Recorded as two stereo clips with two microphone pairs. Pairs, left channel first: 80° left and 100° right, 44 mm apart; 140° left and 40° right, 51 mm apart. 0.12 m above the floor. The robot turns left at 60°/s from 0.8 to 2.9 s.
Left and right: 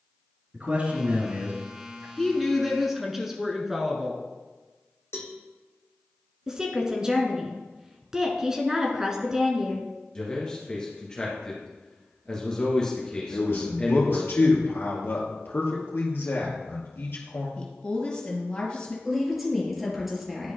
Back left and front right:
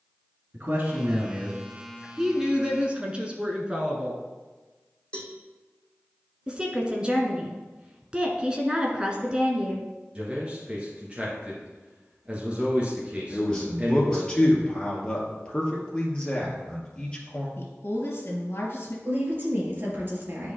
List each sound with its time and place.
0.5 s a man speaking: 50° right, 2 m; by 2.1 s 125° right, 2 m
2.2 s a woman speaking: 20° left, 1.1 m; by 4.2 s 25° right, 1.1 m
5.1 s a cowbell: 80° left, 1.2 m
6.5 s a woman speaking: 50° right, 1.1 m
10.2 s a man speaking: 20° left, 2 m
13.3 s a man speaking: 75° left, 2 m
17.6 s a woman speaking: 140° left, 2.5 m
19.1 s a woman speaking: 10° right, 2.5 m